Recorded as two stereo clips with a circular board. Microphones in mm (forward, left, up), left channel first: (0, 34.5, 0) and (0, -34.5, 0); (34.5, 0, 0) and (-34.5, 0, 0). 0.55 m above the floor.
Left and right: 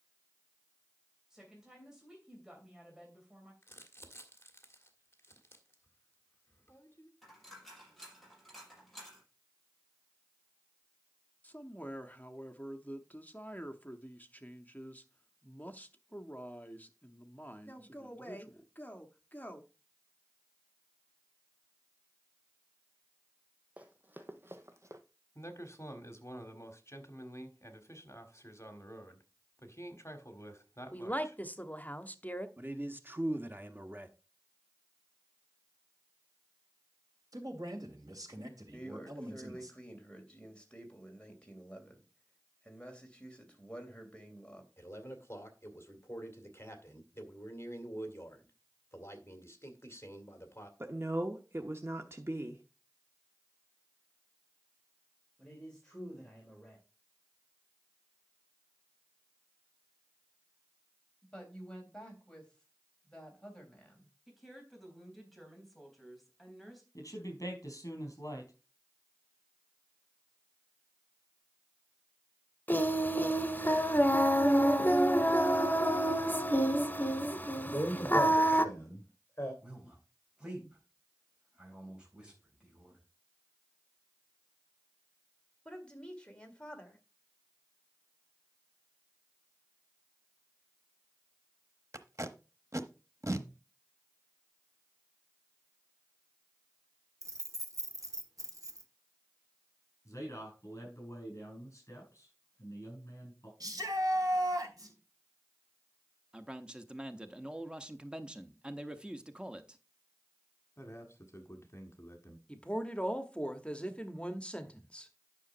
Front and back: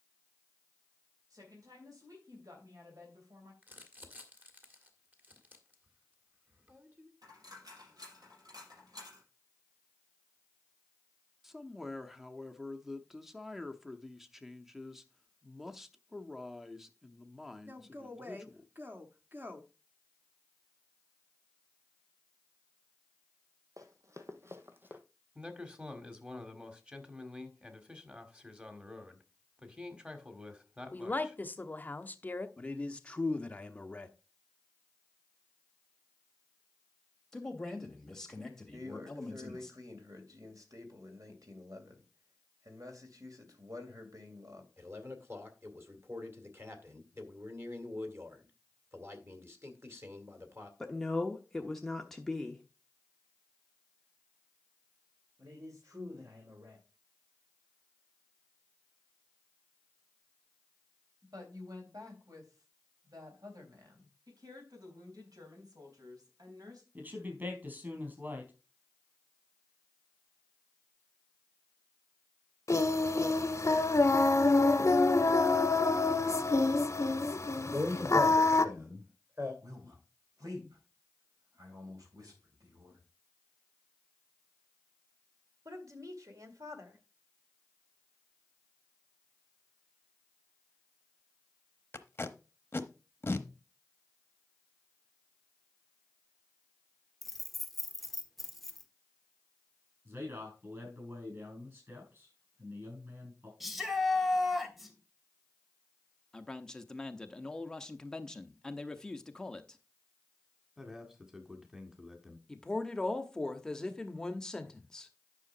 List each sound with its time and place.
1.3 s a woman speaking: 170° right, 3 m
3.6 s crumpling: 125° left, 1.7 m
7.2 s a dropped coin: 175° left, 5.5 m
11.4 s a man speaking: 100° left, 0.8 m
17.7 s a man speaking: 140° left, 1.2 m
23.8 s running footsteps: 155° right, 1.4 m; by 25.0 s 120° right, 1.2 m
25.4 s a man speaking: 110° left, 1.7 m
30.9 s a woman speaking: 40° left, 0.8 m
32.6 s a man speaking: 55° right, 1.1 m
37.3 s a man speaking: 80° right, 2.5 m
38.7 s a man speaking: 160° left, 2.5 m
44.8 s a man speaking: 135° left, 2 m
50.8 s a woman speaking: 80° right, 0.9 m
55.4 s a man speaking: 165° left, 2.5 m
61.2 s a woman speaking: 165° left, 3.5 m
64.3 s a woman speaking: straight behind, 3.5 m
67.0 s a man speaking: 120° left, 3.5 m
72.7 s singing: 30° left, 0.7 m
77.7 s a man speaking: 140° left, 3 m
79.6 s a man speaking: 165° right, 4 m
85.7 s a woman speaking: 160° left, 2 m
91.9 s tape being pulled: 50° right, 0.8 m
97.2 s keys jangling: 85° right, 1.0 m
100.0 s a man speaking: 135° left, 5.5 m
103.6 s a shout: 90° right, 2.5 m
106.3 s a man speaking: 50° right, 0.8 m
110.8 s a man speaking: 100° left, 1.6 m
112.5 s a woman speaking: 55° left, 1.0 m